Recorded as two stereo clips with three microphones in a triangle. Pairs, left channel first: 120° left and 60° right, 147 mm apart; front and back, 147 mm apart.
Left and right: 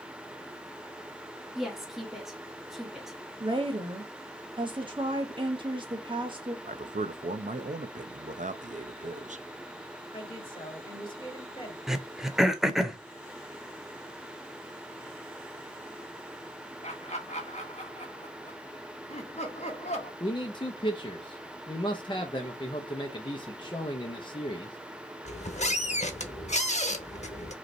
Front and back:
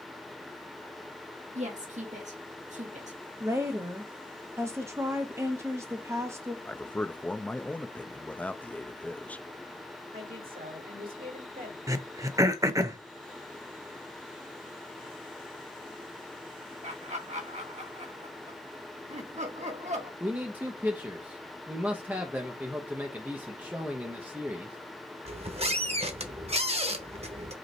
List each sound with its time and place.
1.6 s a woman speaking: 145° right, 1.3 m
3.4 s a woman speaking: 110° right, 1.2 m
6.7 s a man speaking: 80° right, 0.5 m
10.1 s a woman speaking: 175° left, 2 m
11.9 s throat clearing: 145° right, 0.6 m
16.8 s laughter: 150° left, 1.5 m
20.2 s a man speaking: 115° left, 0.7 m
25.2 s a squeak: 145° left, 0.8 m